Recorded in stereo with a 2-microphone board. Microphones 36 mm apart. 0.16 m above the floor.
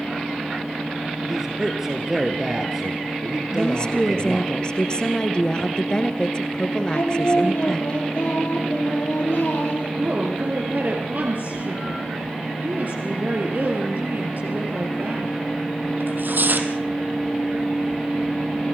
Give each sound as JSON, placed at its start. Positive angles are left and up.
{"t": 1.3, "sound": "a man speaking", "side_deg": -10, "distance_m": 2.5}
{"t": 3.5, "sound": "a woman speaking", "side_deg": 25, "distance_m": 2.0}
{"t": 6.9, "sound": "singing", "side_deg": 75, "distance_m": 5.0}
{"t": 10.0, "sound": "a woman speaking", "side_deg": -50, "distance_m": 3.5}
{"t": 16.0, "sound": "tearing paper", "side_deg": -65, "distance_m": 2.5}